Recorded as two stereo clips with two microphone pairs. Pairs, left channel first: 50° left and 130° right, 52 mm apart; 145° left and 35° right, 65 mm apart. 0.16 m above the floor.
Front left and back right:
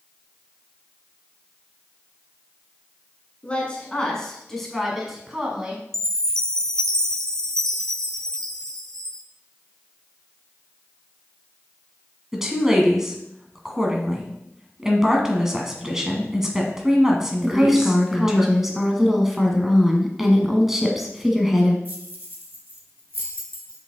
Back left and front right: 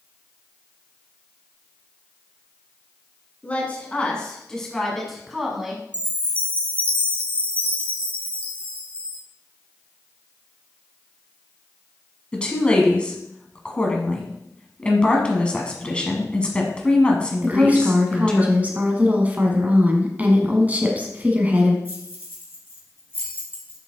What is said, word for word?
Let us describe it calmly. The two ladies, accordingly, embarked on this expedition and spent three months in Greece. The Coast Guard cottages are a little farther on, and an old ship's figurehead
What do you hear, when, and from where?
3.4 s a woman speaking: 95° left, 1.6 m; by 5.8 s 105° right, 1.4 m
5.9 s a chime: 115° left, 0.7 m
12.3 s a woman speaking: 165° left, 1.2 m
17.4 s a woman speaking: 55° right, 1.2 m
21.9 s keys jangling: 85° right, 1.7 m